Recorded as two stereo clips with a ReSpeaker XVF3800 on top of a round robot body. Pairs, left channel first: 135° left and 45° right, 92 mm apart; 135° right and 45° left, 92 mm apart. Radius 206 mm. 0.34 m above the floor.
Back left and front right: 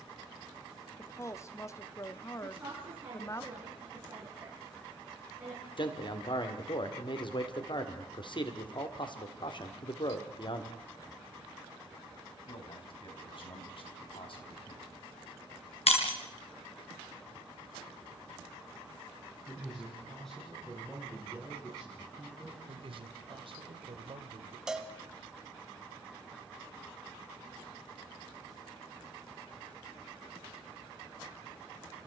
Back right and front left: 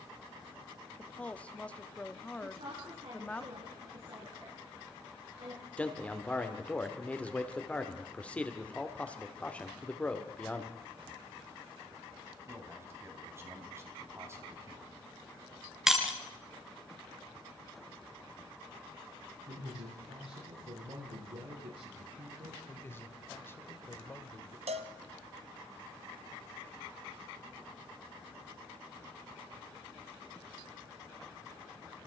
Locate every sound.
1.0 s a woman speaking: 160° left, 1.4 m
2.4 s a woman speaking: 25° left, 8.5 m
5.8 s a man speaking: 150° left, 2 m
12.5 s a man speaking: 105° left, 4 m
15.9 s breaking glass: 130° left, 3 m
19.5 s a man speaking: 50° left, 7 m
22.7 s a man speaking: 70° right, 2 m
24.7 s a cowbell: 40° left, 0.8 m